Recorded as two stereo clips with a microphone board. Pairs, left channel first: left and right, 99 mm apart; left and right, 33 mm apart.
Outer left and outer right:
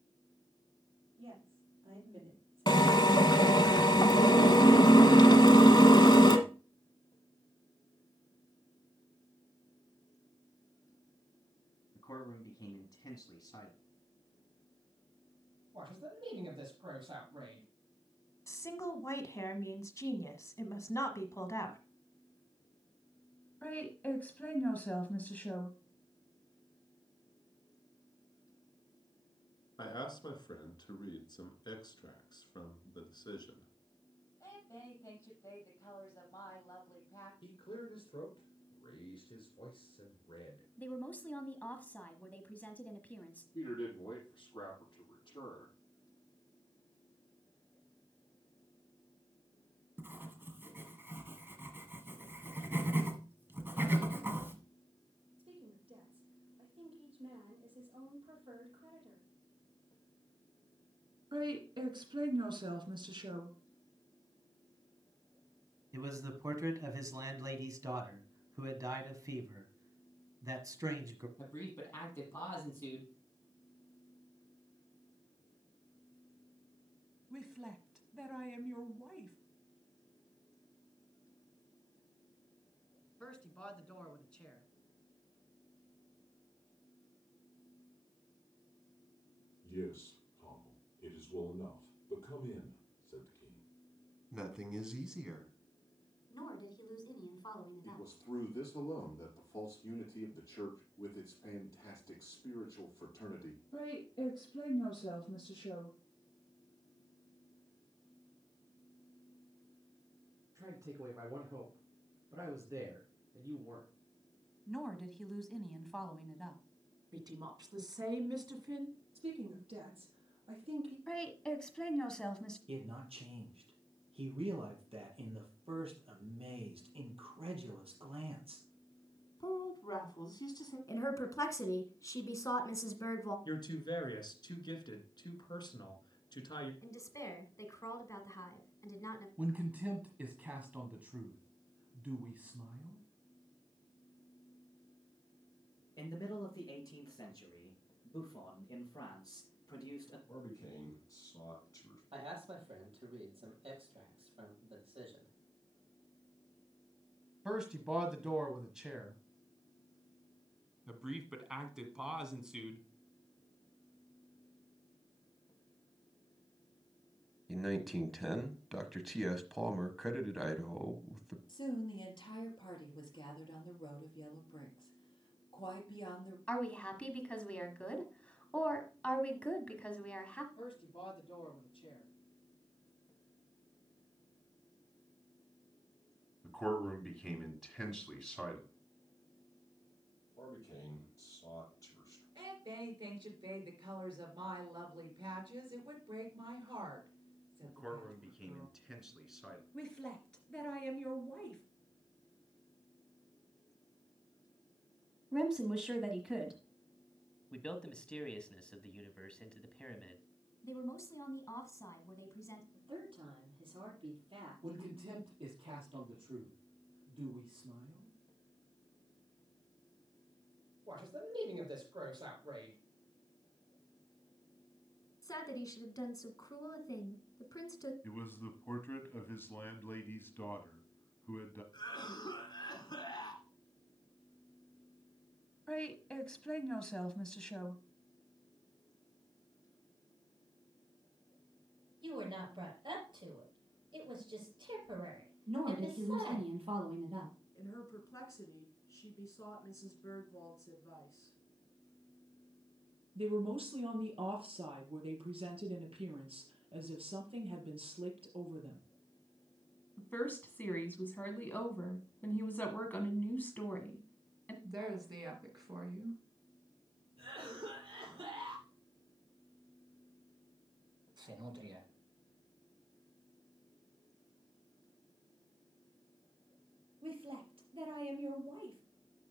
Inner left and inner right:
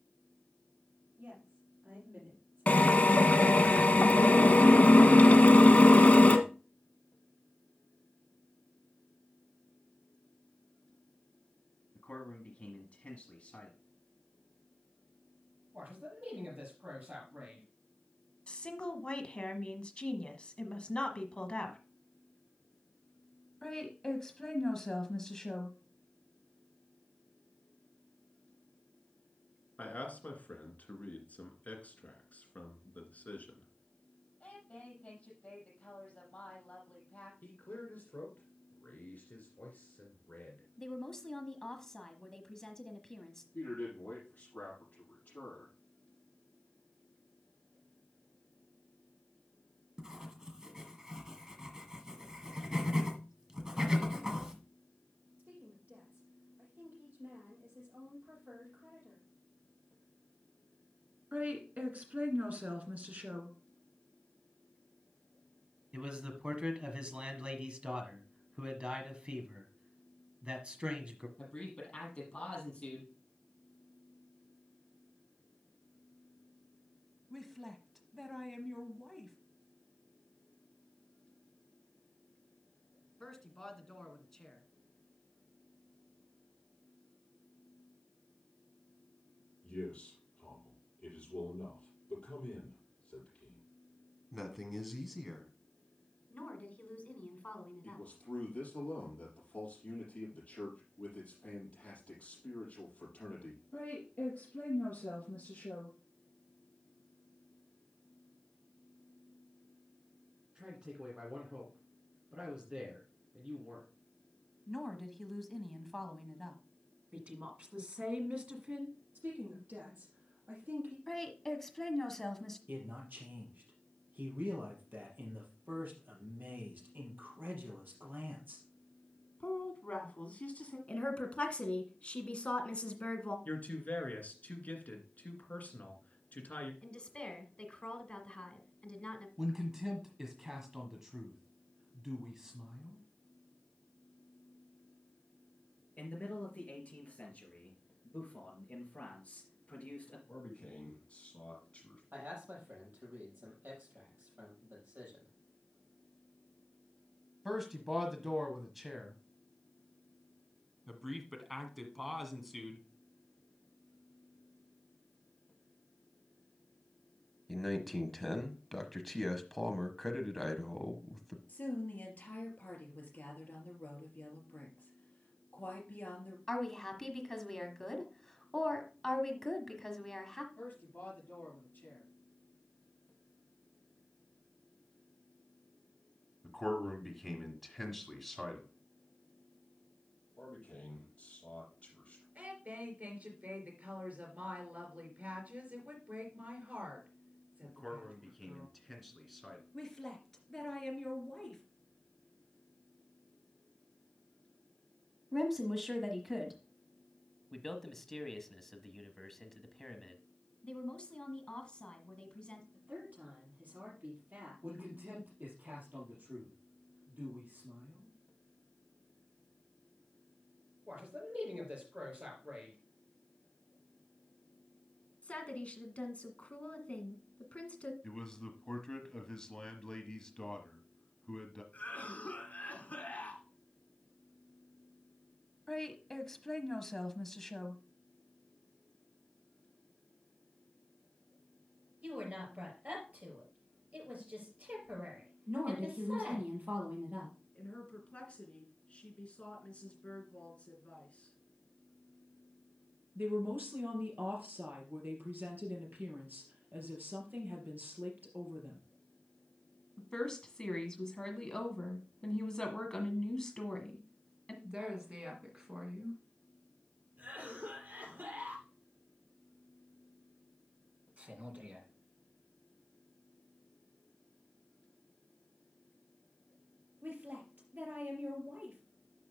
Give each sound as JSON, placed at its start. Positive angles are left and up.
{"t": 1.2, "sound": "a woman speaking", "side_deg": -75, "distance_m": 6.0}
{"t": 2.7, "sound": "a drill", "side_deg": 50, "distance_m": 1.1}
{"t": 11.9, "sound": "a man speaking", "side_deg": 45, "distance_m": 1.3}
{"t": 15.7, "sound": "a man speaking", "side_deg": -55, "distance_m": 4.5}
{"t": 18.5, "sound": "a woman speaking", "side_deg": 30, "distance_m": 1.3}
{"t": 23.6, "sound": "a woman speaking", "side_deg": 15, "distance_m": 1.2}
{"t": 29.8, "sound": "a man speaking", "side_deg": 45, "distance_m": 2.0}
{"t": 34.4, "sound": "a woman speaking", "side_deg": 30, "distance_m": 6.5}
{"t": 37.4, "sound": "a man speaking", "side_deg": 60, "distance_m": 2.0}
{"t": 40.8, "sound": "a woman speaking", "side_deg": 15, "distance_m": 1.2}
{"t": 43.5, "sound": "a man speaking", "side_deg": 50, "distance_m": 5.5}
{"t": 50.0, "sound": "writing", "side_deg": -25, "distance_m": 1.5}
{"t": 55.4, "sound": "a woman speaking", "side_deg": -80, "distance_m": 6.5}
{"t": 61.3, "sound": "a woman speaking", "side_deg": -50, "distance_m": 2.0}
{"t": 65.9, "sound": "a man speaking", "side_deg": -35, "distance_m": 1.5}
{"t": 71.4, "sound": "a man speaking", "side_deg": 25, "distance_m": 5.5}
{"t": 77.3, "sound": "a woman speaking", "side_deg": -5, "distance_m": 1.0}
{"t": 83.2, "sound": "a man speaking", "side_deg": 10, "distance_m": 2.0}
{"t": 89.6, "sound": "a man speaking", "side_deg": 30, "distance_m": 6.5}
{"t": 94.3, "sound": "a man speaking", "side_deg": -5, "distance_m": 1.7}
{"t": 96.3, "sound": "a woman speaking", "side_deg": 50, "distance_m": 1.9}
{"t": 97.8, "sound": "a man speaking", "side_deg": 35, "distance_m": 6.0}
{"t": 103.7, "sound": "a woman speaking", "side_deg": 40, "distance_m": 4.5}
{"t": 110.5, "sound": "a man speaking", "side_deg": -35, "distance_m": 2.5}
{"t": 114.7, "sound": "a woman speaking", "side_deg": 0, "distance_m": 1.0}
{"t": 117.1, "sound": "a woman speaking", "side_deg": -45, "distance_m": 1.9}
{"t": 119.2, "sound": "a woman speaking", "side_deg": -75, "distance_m": 5.5}
{"t": 121.1, "sound": "a woman speaking", "side_deg": 10, "distance_m": 1.3}
{"t": 122.7, "sound": "a man speaking", "side_deg": -75, "distance_m": 4.0}
{"t": 129.4, "sound": "a woman speaking", "side_deg": 45, "distance_m": 1.8}
{"t": 130.9, "sound": "a woman speaking", "side_deg": 35, "distance_m": 1.7}
{"t": 133.4, "sound": "a man speaking", "side_deg": 50, "distance_m": 2.0}
{"t": 136.8, "sound": "a woman speaking", "side_deg": 35, "distance_m": 1.4}
{"t": 139.4, "sound": "a man speaking", "side_deg": -15, "distance_m": 1.5}
{"t": 146.0, "sound": "a man speaking", "side_deg": 40, "distance_m": 4.0}
{"t": 150.3, "sound": "a man speaking", "side_deg": 35, "distance_m": 2.5}
{"t": 152.1, "sound": "a man speaking", "side_deg": -75, "distance_m": 6.5}
{"t": 157.4, "sound": "a man speaking", "side_deg": -5, "distance_m": 1.3}
{"t": 160.9, "sound": "a man speaking", "side_deg": -5, "distance_m": 1.7}
{"t": 167.5, "sound": "a man speaking", "side_deg": 0, "distance_m": 1.0}
{"t": 171.5, "sound": "a woman speaking", "side_deg": 50, "distance_m": 3.5}
{"t": 176.5, "sound": "a woman speaking", "side_deg": 10, "distance_m": 1.5}
{"t": 180.6, "sound": "a man speaking", "side_deg": 65, "distance_m": 5.5}
{"t": 186.4, "sound": "a man speaking", "side_deg": -5, "distance_m": 1.6}
{"t": 190.4, "sound": "a man speaking", "side_deg": 35, "distance_m": 6.5}
{"t": 192.3, "sound": "a woman speaking", "side_deg": -55, "distance_m": 4.0}
{"t": 197.7, "sound": "a man speaking", "side_deg": -5, "distance_m": 2.0}
{"t": 199.7, "sound": "a woman speaking", "side_deg": 10, "distance_m": 3.0}
{"t": 205.3, "sound": "a woman speaking", "side_deg": -5, "distance_m": 1.2}
{"t": 207.5, "sound": "a man speaking", "side_deg": 10, "distance_m": 1.0}
{"t": 210.6, "sound": "a woman speaking", "side_deg": 30, "distance_m": 1.7}
{"t": 212.7, "sound": "a woman speaking", "side_deg": -70, "distance_m": 5.0}
{"t": 214.6, "sound": "a man speaking", "side_deg": -70, "distance_m": 4.0}
{"t": 220.9, "sound": "a man speaking", "side_deg": -50, "distance_m": 4.5}
{"t": 225.2, "sound": "a woman speaking", "side_deg": 35, "distance_m": 1.8}
{"t": 228.0, "sound": "a man speaking", "side_deg": 20, "distance_m": 1.1}
{"t": 231.7, "sound": "a cough", "side_deg": 45, "distance_m": 2.5}
{"t": 235.7, "sound": "a woman speaking", "side_deg": 10, "distance_m": 1.0}
{"t": 242.0, "sound": "a woman speaking", "side_deg": -55, "distance_m": 4.5}
{"t": 245.5, "sound": "a woman speaking", "side_deg": -75, "distance_m": 5.0}
{"t": 247.6, "sound": "a woman speaking", "side_deg": 30, "distance_m": 3.0}
{"t": 253.2, "sound": "a woman speaking", "side_deg": -75, "distance_m": 4.0}
{"t": 260.0, "sound": "a woman speaking", "side_deg": 20, "distance_m": 1.5}
{"t": 264.6, "sound": "a woman speaking", "side_deg": -45, "distance_m": 1.7}
{"t": 267.2, "sound": "a cough", "side_deg": -65, "distance_m": 6.0}
{"t": 271.2, "sound": "a man speaking", "side_deg": -50, "distance_m": 2.5}
{"t": 277.0, "sound": "a woman speaking", "side_deg": -65, "distance_m": 4.0}